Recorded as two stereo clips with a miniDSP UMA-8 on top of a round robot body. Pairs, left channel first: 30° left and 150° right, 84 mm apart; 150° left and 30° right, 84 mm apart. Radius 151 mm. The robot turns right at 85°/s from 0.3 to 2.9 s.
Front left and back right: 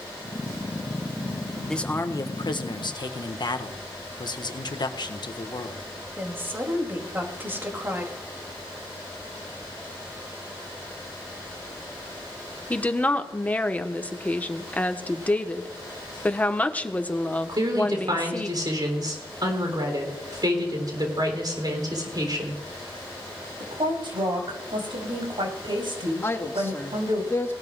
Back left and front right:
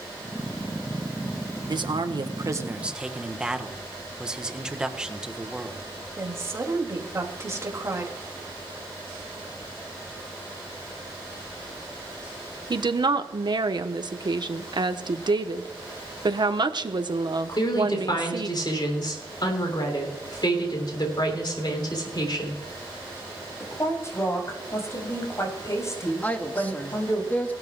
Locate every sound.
1.7 s a man speaking: 55° right, 1.4 m; by 5.9 s 50° left, 1.4 m
6.2 s a woman speaking: 85° right, 2.5 m
12.7 s a woman speaking: 40° right, 1.2 m
17.5 s a woman speaking: straight behind, 3.5 m
23.6 s a woman speaking: 155° right, 5 m
26.2 s a woman speaking: 85° left, 1.8 m